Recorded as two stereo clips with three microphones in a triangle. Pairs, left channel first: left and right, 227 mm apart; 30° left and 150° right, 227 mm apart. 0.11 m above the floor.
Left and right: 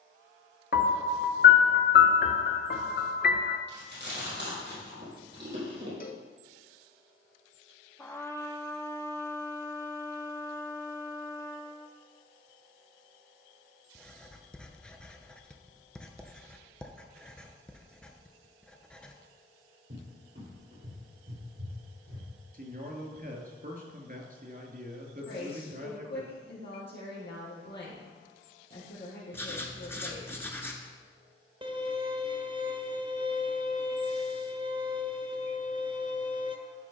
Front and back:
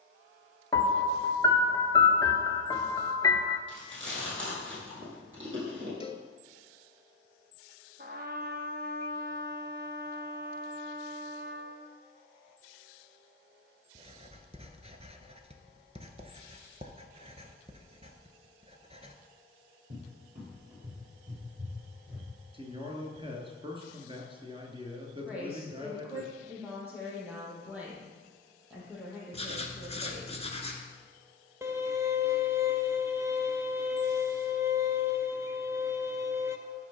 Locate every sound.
0.7 s a piano: 95° left, 0.5 m
3.7 s chewing: 125° right, 4 m
6.0 s a cowbell: 75° left, 0.7 m
8.0 s a trumpet: 170° left, 0.7 m
13.9 s writing: 175° left, 0.7 m
19.9 s a cupboard door: 100° right, 3 m
22.5 s a man speaking: 95° right, 1.4 m
25.2 s a woman speaking: 130° left, 3 m
29.3 s writing: 20° left, 1.0 m
31.6 s a violin: 90° right, 0.6 m